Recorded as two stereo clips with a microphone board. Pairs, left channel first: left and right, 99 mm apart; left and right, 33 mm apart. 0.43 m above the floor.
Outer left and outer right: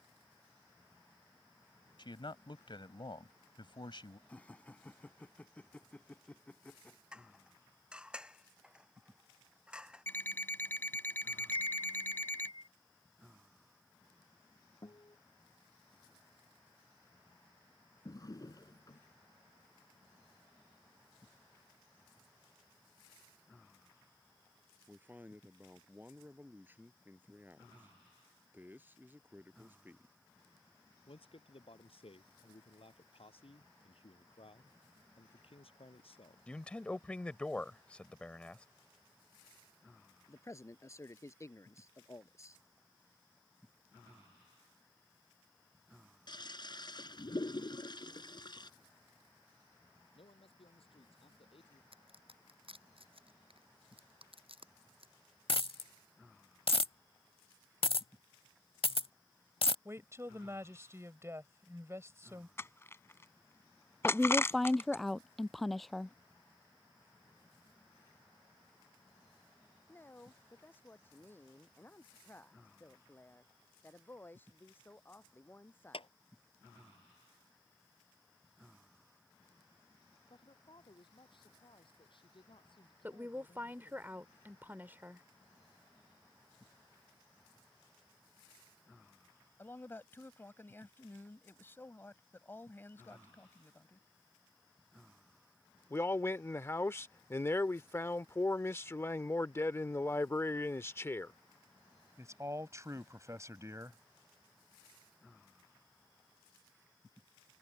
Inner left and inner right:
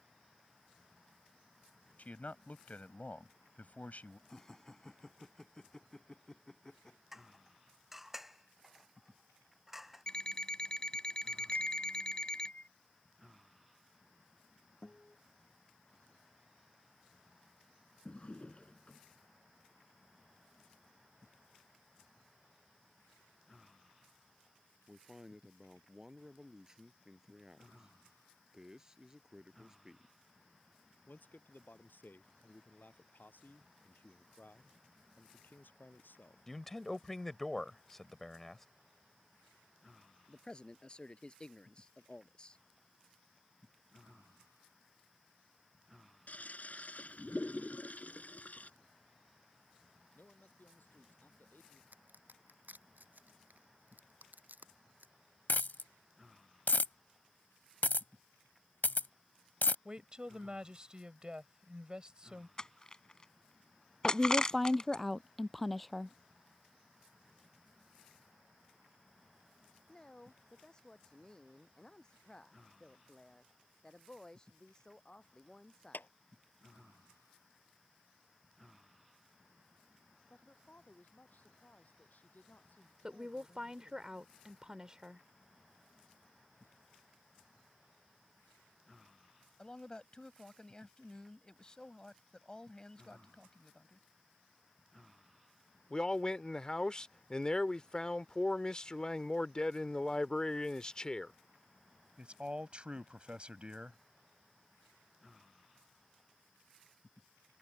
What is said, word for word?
She had not looked at it long before she... We find it about one revolution in three hours. This is a critical speed. Once get to the bottom safe, and we can laugh at Posse and feel the crowd, and the King's Crown itself. Do you intend opening the door? Said the Baroness. The President asserted his ignorance of all this. No one must be on the street after eight years. Wait till the majesty of death invests so... But we will find her out and punish her. No, but that's what you mean, and I'm surprised, Philip Blair, that a boy should be so awfully one-sided. But her father was much surprised that she did not see... But we will find her out and punish her. Along about two o'clock in the afternoon, it was so hot that all hands got to talking about it. We all went in the house, and there we found poor Mister Langmore dead in the library in his chair. It's all true, Professor dear.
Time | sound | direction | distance
2.0 | a man speaking | 55° left (ahead or behind) | ?
4.3 | laughter | 15° left (ahead or behind) | ?
7.1 | dishes clattering | 10° right (ahead or behind) | ?
10.1 | an alarm clock | 25° left (ahead or behind) | ?
11.5 | a chime | 70° left (ahead or behind) | ?
14.8 | a guitar | 50° left (ahead or behind) | ?
18.1 | a drawer | 40° left (ahead or behind) | ?
24.9 | a man speaking | 20° right (ahead or behind) | ?
31.1 | a man speaking | 85° left | ?
36.5 | a man speaking | 10° left (ahead or behind) | ?
40.3 | a man speaking | 30° left (ahead or behind) | ?
46.3 | a toilet flushing | 55° left (ahead or behind) | ?
50.1 | a man speaking | 85° left | ?
51.9 | a crack | 75° right (ahead or behind) | ?
55.5 | a dropped coin | 75° left (ahead or behind) | ?
59.9 | a woman speaking | 30° right (ahead or behind) | ?
62.6 | crushing | 25° left (ahead or behind) | ?
64.0 | a woman speaking | centre (ahead or behind) | ?
69.9 | a woman speaking | 20° left (ahead or behind) | ?
75.9 | a clap | 75° left (ahead or behind) | ?
80.3 | a woman speaking | 60° left (ahead or behind) | ?
83.0 | a woman speaking | 20° right (ahead or behind) | ?
89.6 | a man speaking | 25° left (ahead or behind) | ?
95.9 | a man speaking | 25° left (ahead or behind) | ?
102.2 | a man speaking | 35° right (ahead or behind) | ?